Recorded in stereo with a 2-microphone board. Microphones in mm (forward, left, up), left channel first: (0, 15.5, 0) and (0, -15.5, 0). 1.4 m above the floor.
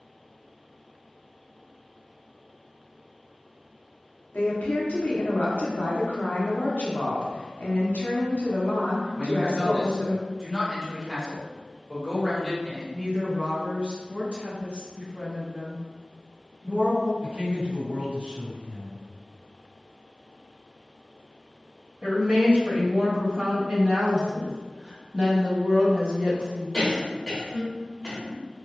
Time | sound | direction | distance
4.3 | a woman speaking | 70° left (ahead or behind) | 0.8 m
9.2 | a man speaking | centre (ahead or behind) | 1.2 m
12.9 | a woman speaking | 45° right (ahead or behind) | 0.8 m
17.2 | a man speaking | 55° right (ahead or behind) | 1.9 m
22.0 | a woman speaking | 35° right (ahead or behind) | 0.9 m
26.7 | a cough | 20° left (ahead or behind) | 1.2 m